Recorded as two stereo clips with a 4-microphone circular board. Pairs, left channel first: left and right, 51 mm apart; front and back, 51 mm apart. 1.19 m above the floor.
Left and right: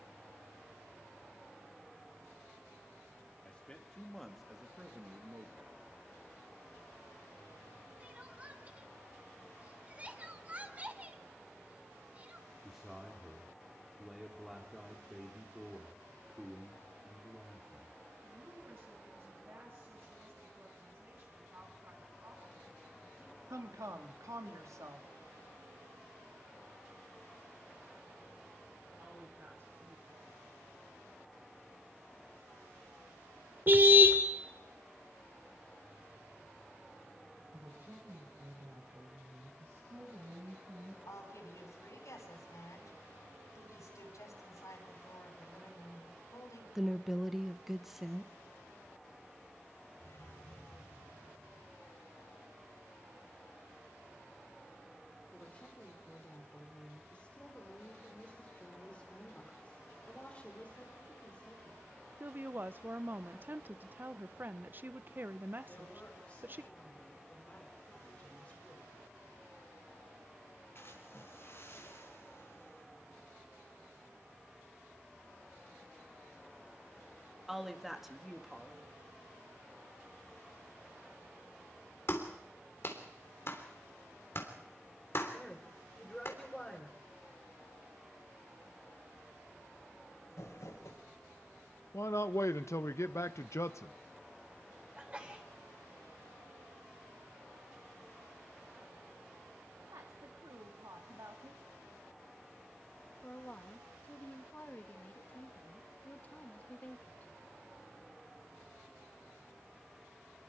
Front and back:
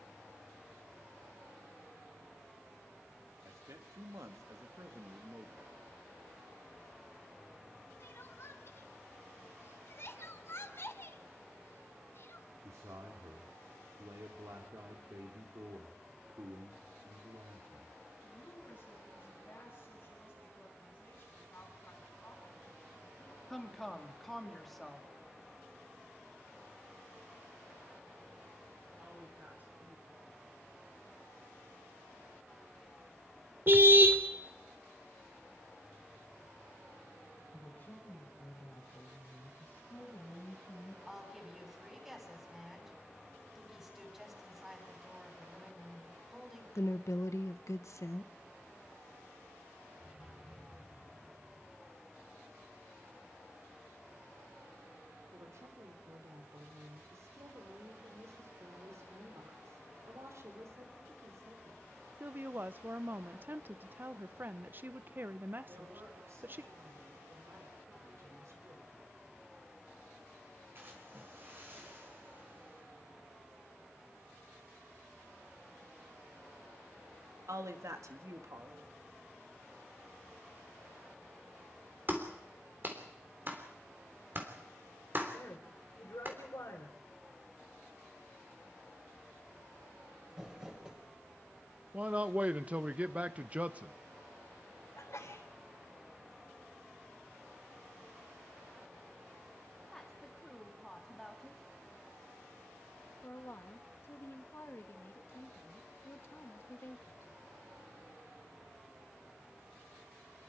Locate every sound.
3.4 s a man speaking: 160° left, 3 m; by 5.8 s 110° right, 1.9 m
8.0 s crying: 30° right, 1.5 m
12.6 s a man speaking: 170° right, 3 m
18.2 s a woman speaking: 55° right, 10 m
23.5 s a woman speaking: 90° right, 2.5 m
29.0 s a woman speaking: 130° right, 9 m
33.7 s a car horn: 135° right, 2 m
37.5 s a woman speaking: 55° right, 8.5 m
41.0 s a woman speaking: 95° left, 8 m
46.8 s a woman speaking: 5° right, 1.1 m
50.0 s a whoosh: 110° left, 4.5 m
55.3 s a woman speaking: 155° left, 3.5 m
62.2 s a woman speaking: 135° right, 0.8 m
65.6 s a woman speaking: 155° left, 7 m
70.8 s a splash: 130° left, 7 m
77.5 s a woman speaking: 175° right, 2 m
82.1 s a clap: 130° left, 3.5 m
85.3 s a woman speaking: 10° left, 3.5 m
90.3 s crumpling: 105° left, 7.5 m
91.9 s a man speaking: 115° left, 0.7 m
95.0 s a sneeze: 25° right, 4.5 m
99.9 s a woman speaking: 85° right, 1.9 m
103.2 s a woman speaking: 35° left, 1.7 m